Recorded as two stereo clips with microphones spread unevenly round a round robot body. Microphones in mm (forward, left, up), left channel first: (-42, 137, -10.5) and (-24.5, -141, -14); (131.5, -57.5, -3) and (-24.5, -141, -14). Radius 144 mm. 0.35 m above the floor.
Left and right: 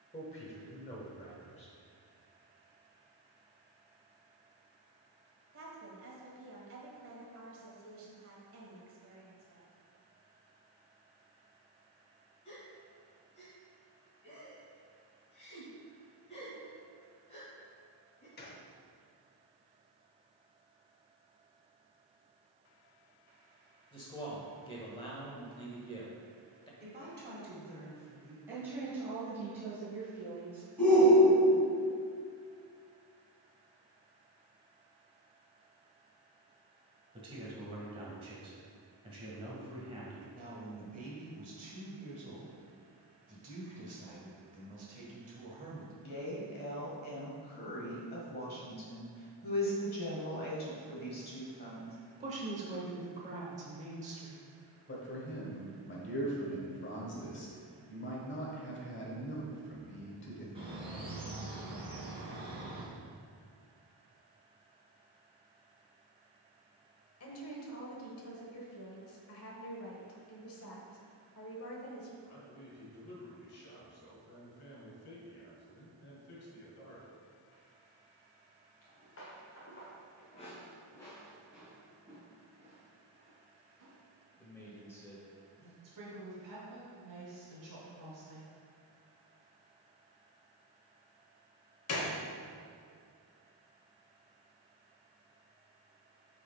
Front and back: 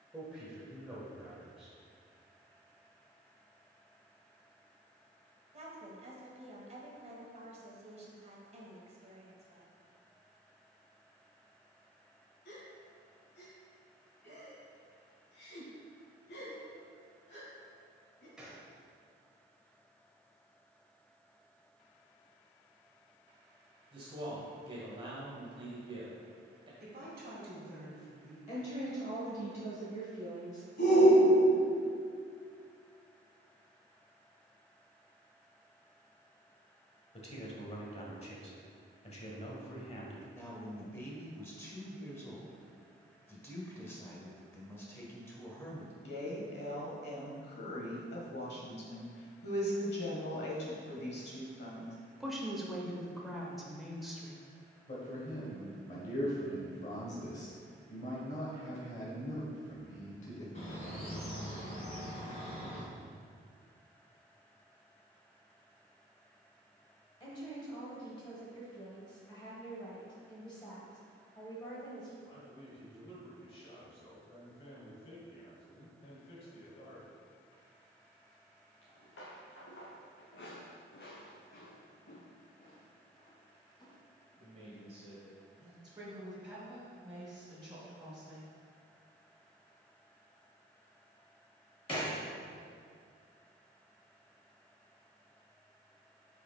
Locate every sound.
0.1 s a man speaking: 130° left, 0.8 m
5.5 s a woman speaking: 115° right, 1.7 m
12.4 s a gasp: 25° left, 2.5 m
18.4 s a gunshot: 125° left, 0.7 m
23.9 s a man speaking: 160° left, 1.4 m
26.8 s a woman speaking: 140° right, 1.9 m
28.5 s a woman speaking: 5° right, 1.6 m
30.8 s a shout: 10° left, 2.5 m
37.1 s a man speaking: 20° right, 1.8 m
40.3 s a man speaking: 45° right, 1.6 m
46.0 s a woman speaking: 40° left, 1.5 m
52.2 s a woman speaking: 70° right, 0.9 m
54.9 s a man speaking: 65° left, 1.3 m
60.5 s a bird: 15° right, 2.5 m
67.2 s a woman speaking: 100° left, 1.2 m
72.2 s a man speaking: 60° left, 1.6 m
78.8 s footsteps: 50° left, 2 m; by 84.0 s 40° right, 2 m
84.4 s a man speaking: 170° left, 1.6 m
85.8 s a woman speaking: 85° right, 2.5 m
91.9 s a gunshot: 90° left, 0.9 m